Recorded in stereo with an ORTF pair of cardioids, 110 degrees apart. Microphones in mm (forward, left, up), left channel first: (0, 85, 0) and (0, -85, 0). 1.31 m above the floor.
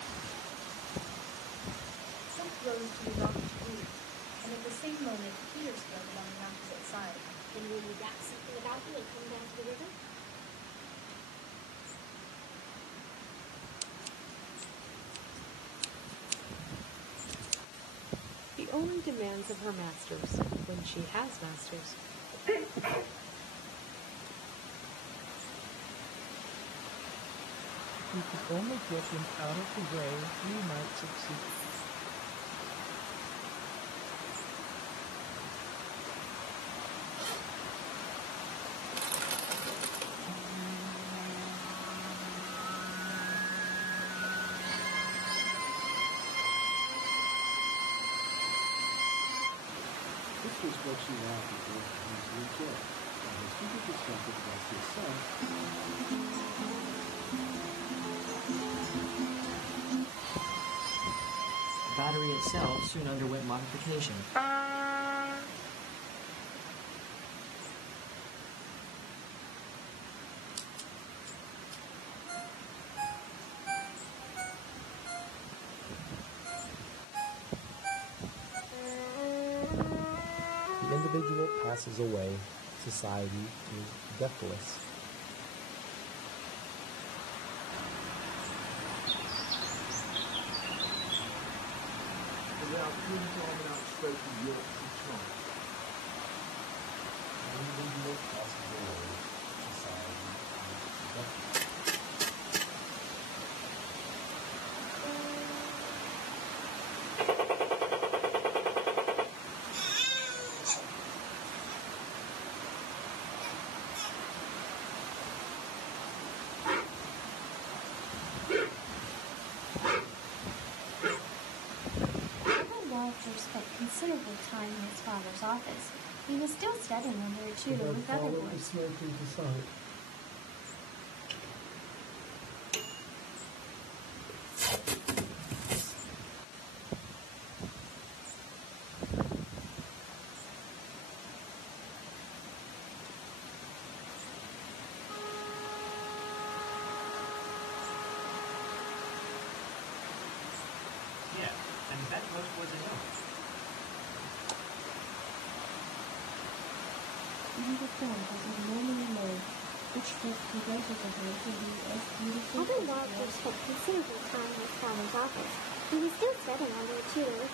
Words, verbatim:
Seth rose to his office duty, and at the same moment Peter spoke on the opposite side. Can we wrap something about you and come down to the river? The only demands of her masters, when she has masters. If you could only get him out of the way, you might succeed. This was what she wanted before he was killed, and was super constructive against his son. The battery itself soon underwent modification. The individual passes away, society is deathless. Without being drawn out straight to York and Trump. The individual passes away, society is deathless. Spent considerable time in his father's office. He was still studying under a tutor with other boys. Yeah, and that most was enough. Although Walter spent considerable time in his father's office, he was still studying under a tutor with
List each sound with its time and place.
2.4 s a woman speaking: 60° right, 3 m
7.5 s a woman speaking: 45° right, 5 m
13.8 s scissors: 50° right, 0.6 m
18.6 s a woman speaking: 45° right, 0.9 m
22.5 s a sneeze: 65° right, 1.1 m
28.0 s a woman speaking: 25° right, 0.9 m
31.5 s a dropped coin: 60° right, 2 m
37.1 s keys jangling: 60° right, 3.5 m
38.9 s crushing: 60° right, 2.5 m
40.3 s singing: 15° right, 0.7 m
44.6 s a violin: 60° right, 4.5 m
50.4 s a man speaking: 45° right, 4 m
55.4 s a guitar: 45° right, 2 m
60.2 s a violin: 45° right, 1.3 m
61.9 s a man speaking: 40° right, 1.6 m
64.3 s a trumpet: straight ahead, 0.6 m
70.6 s scissors: 65° right, 4.5 m
72.3 s a ringtone: 65° right, 1.8 m
78.7 s a flute: 65° left, 0.5 m
80.8 s a man speaking: 30° right, 0.7 m
87.7 s a bird: 45° right, 1.8 m
92.6 s a man speaking: 40° right, 2 m
97.4 s a man speaking: 65° right, 3.5 m
101.5 s a gunshot: 55° right, 1.2 m
105.0 s a guitar: 65° right, 4.5 m
107.2 s a gunshot: 65° right, 2.0 m
109.7 s a baby crying: 55° right, 6 m
116.7 s a whoosh: 55° right, 1.5 m
122.6 s a woman speaking: 50° right, 2.5 m
127.7 s a woman speaking: 45° right, 5 m
131.3 s a microwave: 40° right, 3 m
134.3 s tape being pulled: 55° right, 1.7 m
145.1 s a flute: 65° right, 7.5 m
151.3 s a man speaking: 55° right, 4.5 m
154.5 s a splash: 65° right, 0.7 m
157.6 s a woman speaking: 45° right, 3 m
162.6 s a woman speaking: 45° right, 0.8 m